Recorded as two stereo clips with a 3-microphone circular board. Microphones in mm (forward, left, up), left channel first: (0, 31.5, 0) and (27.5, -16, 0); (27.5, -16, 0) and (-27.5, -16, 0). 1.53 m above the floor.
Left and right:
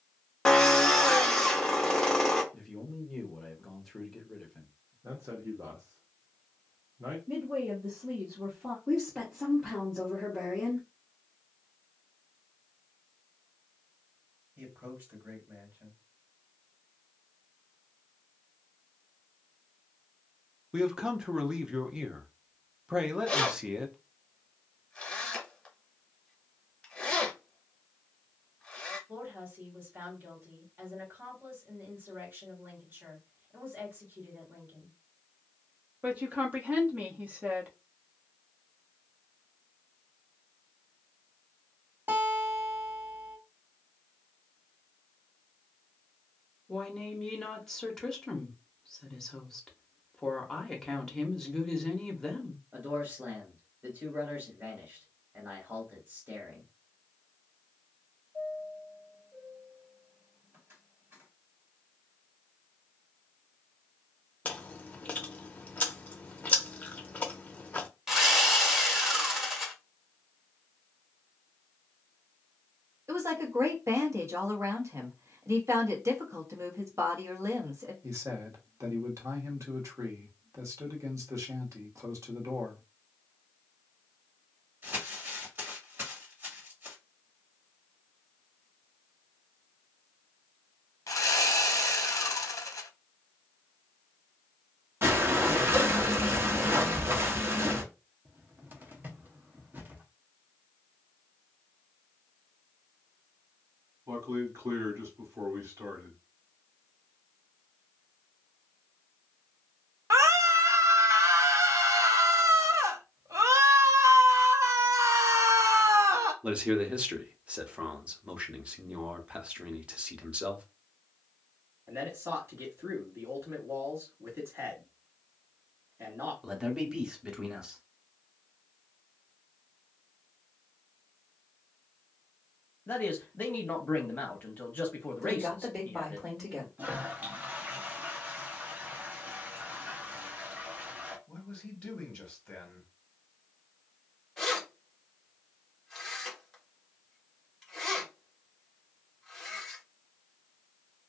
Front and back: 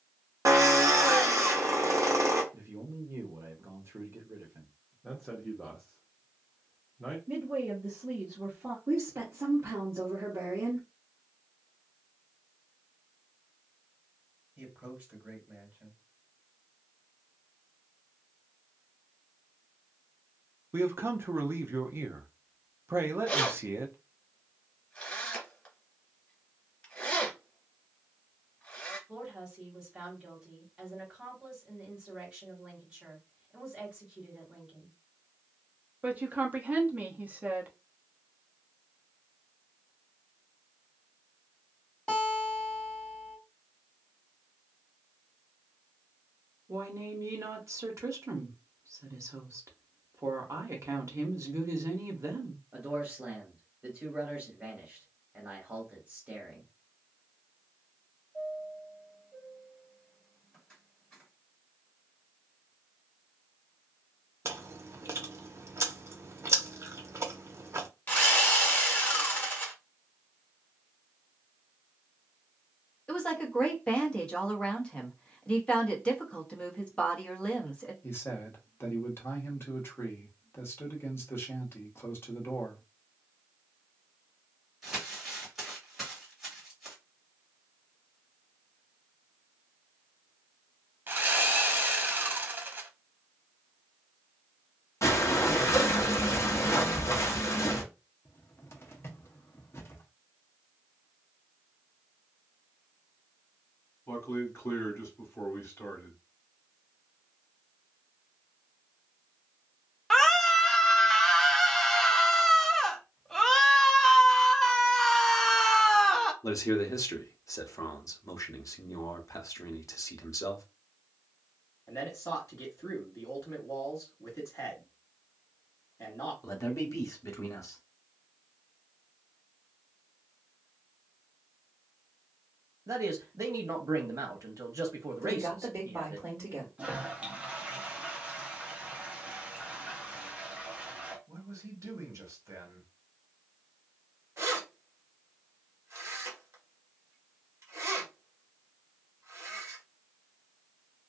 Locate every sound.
0.5 s a drill: 160° right, 0.7 m
2.5 s a man speaking: 155° right, 0.8 m
5.0 s a man speaking: 95° right, 0.6 m
7.3 s a woman speaking: 115° right, 0.8 m
8.9 s a woman speaking: 140° right, 0.9 m
14.6 s a man speaking: 110° right, 1.7 m
20.7 s a man speaking: 135° right, 0.5 m
23.3 s keys jangling: 55° left, 1.0 m
29.1 s a woman speaking: 105° right, 1.7 m
36.0 s a woman speaking: 120° right, 0.7 m
42.1 s a guitar: 65° right, 1.6 m
46.7 s a woman speaking: 160° right, 0.9 m
52.7 s a man speaking: 115° right, 1.6 m
58.3 s a chime: 75° right, 1.7 m
64.5 s chewing: 175° left, 0.5 m
68.1 s sawing: 15° left, 1.0 m
73.1 s a woman speaking: 70° right, 0.9 m
78.0 s a man speaking: 45° right, 1.0 m
84.8 s crumpling: 95° right, 1.9 m
91.1 s sawing: 130° left, 0.5 m
95.0 s breathing: 20° right, 0.6 m
98.2 s a cupboard door: 20° right, 0.6 m
104.1 s a man speaking: 35° right, 1.3 m
110.1 s a scream: 85° right, 0.5 m
116.4 s a man speaking: 10° left, 0.6 m
121.9 s a man speaking: 30° right, 1.3 m
126.4 s a man speaking: 15° left, 0.8 m
132.9 s a man speaking: 175° left, 0.8 m
135.2 s a woman speaking: 145° right, 1.2 m
136.8 s a toilet flushing: 115° right, 0.6 m
141.3 s a man speaking: 170° right, 1.2 m
144.4 s keys jangling: 155° right, 1.2 m